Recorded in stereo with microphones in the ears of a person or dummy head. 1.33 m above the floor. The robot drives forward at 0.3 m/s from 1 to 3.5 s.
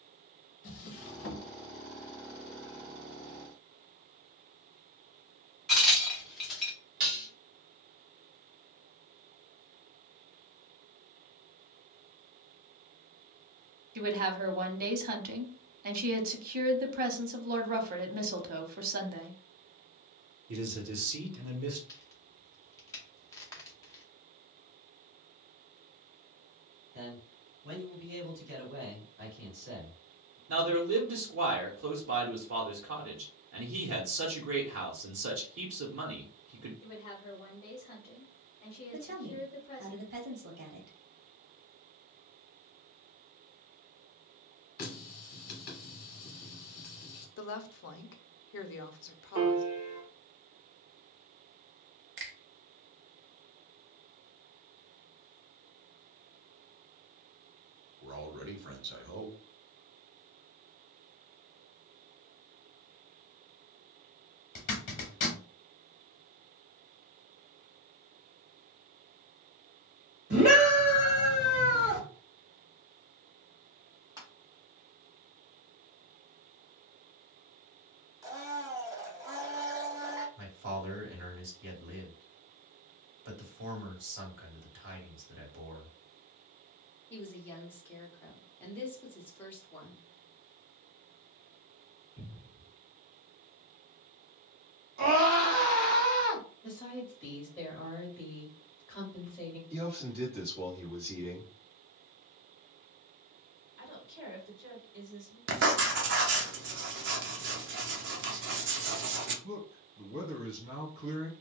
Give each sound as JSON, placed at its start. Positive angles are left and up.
{"t": 0.6, "sound": "a drawer", "side_deg": 50, "distance_m": 0.7}
{"t": 5.7, "sound": "a crack", "side_deg": 5, "distance_m": 0.8}
{"t": 7.0, "sound": "dishes clattering", "side_deg": -50, "distance_m": 0.8}
{"t": 13.9, "sound": "a woman speaking", "side_deg": -50, "distance_m": 0.7}
{"t": 20.5, "sound": "a man speaking", "side_deg": -75, "distance_m": 0.9}
{"t": 21.9, "sound": "a crack", "side_deg": 20, "distance_m": 0.5}
{"t": 26.9, "sound": "a man speaking", "side_deg": -55, "distance_m": 1.6}
{"t": 30.5, "sound": "a man speaking", "side_deg": -75, "distance_m": 0.8}
{"t": 36.8, "sound": "a woman speaking", "side_deg": 30, "distance_m": 0.9}
{"t": 38.9, "sound": "a woman speaking", "side_deg": -55, "distance_m": 0.8}
{"t": 44.8, "sound": "a running tap", "side_deg": 55, "distance_m": 0.9}
{"t": 47.4, "sound": "a woman speaking", "side_deg": 65, "distance_m": 0.5}
{"t": 49.4, "sound": "a piano", "side_deg": -65, "distance_m": 1.0}
{"t": 52.2, "sound": "a finger snap", "side_deg": -50, "distance_m": 0.6}
{"t": 58.0, "sound": "a man speaking", "side_deg": -60, "distance_m": 0.8}
{"t": 64.5, "sound": "a zipper", "side_deg": 45, "distance_m": 0.9}
{"t": 70.3, "sound": "a scream", "side_deg": -50, "distance_m": 1.6}
{"t": 74.2, "sound": "crushing", "side_deg": -15, "distance_m": 0.8}
{"t": 78.2, "sound": "a blender", "side_deg": -20, "distance_m": 0.6}
{"t": 80.4, "sound": "a man speaking", "side_deg": -60, "distance_m": 1.2}
{"t": 87.1, "sound": "a woman speaking", "side_deg": 10, "distance_m": 0.9}
{"t": 92.2, "sound": "a cupboard door", "side_deg": 20, "distance_m": 1.3}
{"t": 95.0, "sound": "a scream", "side_deg": -45, "distance_m": 1.0}
{"t": 96.6, "sound": "a woman speaking", "side_deg": 15, "distance_m": 1.1}
{"t": 99.7, "sound": "a man speaking", "side_deg": -25, "distance_m": 1.1}
{"t": 103.8, "sound": "a woman speaking", "side_deg": -55, "distance_m": 1.6}
{"t": 105.5, "sound": "writing", "side_deg": -60, "distance_m": 0.5}
{"t": 109.4, "sound": "a man speaking", "side_deg": -65, "distance_m": 1.2}